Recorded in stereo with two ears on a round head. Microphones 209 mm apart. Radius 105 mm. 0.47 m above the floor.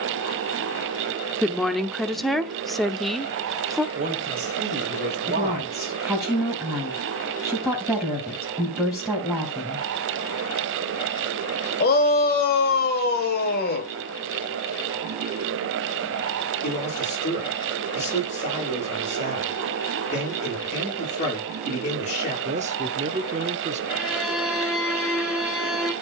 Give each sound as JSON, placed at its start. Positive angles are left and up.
{"t": 1.4, "sound": "a woman speaking", "side_deg": 0, "distance_m": 0.9}
{"t": 4.0, "sound": "a man speaking", "side_deg": -40, "distance_m": 2.5}
{"t": 5.3, "sound": "a woman speaking", "side_deg": 0, "distance_m": 2.5}
{"t": 11.8, "sound": "a shout", "side_deg": 40, "distance_m": 2.0}
{"t": 16.6, "sound": "a man speaking", "side_deg": 35, "distance_m": 8.0}
{"t": 22.4, "sound": "a man speaking", "side_deg": -30, "distance_m": 0.9}
{"t": 23.9, "sound": "a violin", "side_deg": 0, "distance_m": 4.0}